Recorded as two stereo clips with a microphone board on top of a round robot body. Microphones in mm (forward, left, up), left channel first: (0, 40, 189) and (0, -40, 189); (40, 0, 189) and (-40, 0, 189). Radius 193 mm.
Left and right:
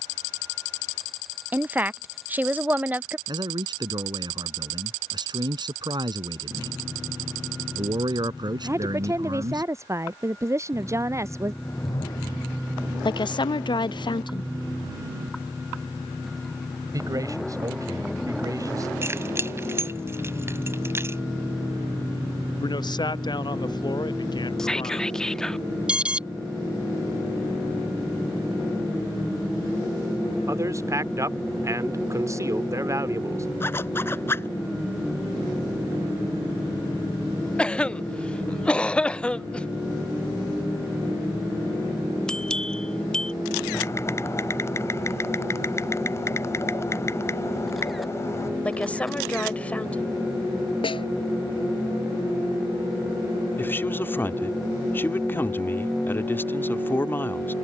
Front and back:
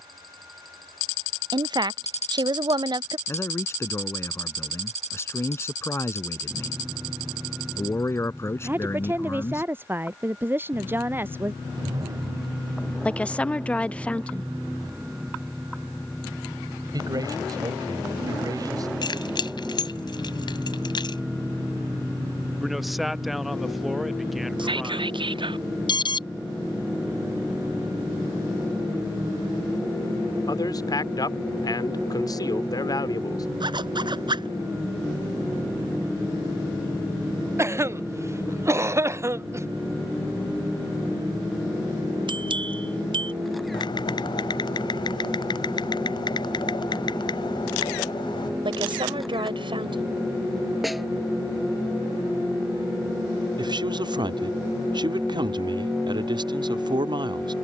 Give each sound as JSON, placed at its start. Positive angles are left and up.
{"t": 1.5, "sound": "a woman speaking", "azimuth_deg": -155}
{"t": 3.3, "sound": "a man speaking", "azimuth_deg": -60}
{"t": 8.6, "sound": "a woman speaking", "azimuth_deg": -125}
{"t": 11.6, "sound": "a whoosh", "azimuth_deg": 130}
{"t": 13.1, "sound": "a woman speaking", "azimuth_deg": 75}
{"t": 16.9, "sound": "a man speaking", "azimuth_deg": -135}
{"t": 19.0, "sound": "keys jangling", "azimuth_deg": -30}
{"t": 22.6, "sound": "a man speaking", "azimuth_deg": 90}
{"t": 24.6, "sound": "whispering", "azimuth_deg": 175}
{"t": 25.9, "sound": "an alarm", "azimuth_deg": -15}
{"t": 30.5, "sound": "a man speaking", "azimuth_deg": -40}
{"t": 33.6, "sound": "a zipper", "azimuth_deg": 155}
{"t": 37.6, "sound": "a cough", "azimuth_deg": 160}
{"t": 42.3, "sound": "a bell", "azimuth_deg": 170}
{"t": 43.7, "sound": "typing on a keyboard", "azimuth_deg": 30}
{"t": 48.6, "sound": "a woman speaking", "azimuth_deg": 165}
{"t": 50.8, "sound": "a snare drum", "azimuth_deg": 90}
{"t": 53.6, "sound": "a man speaking", "azimuth_deg": 155}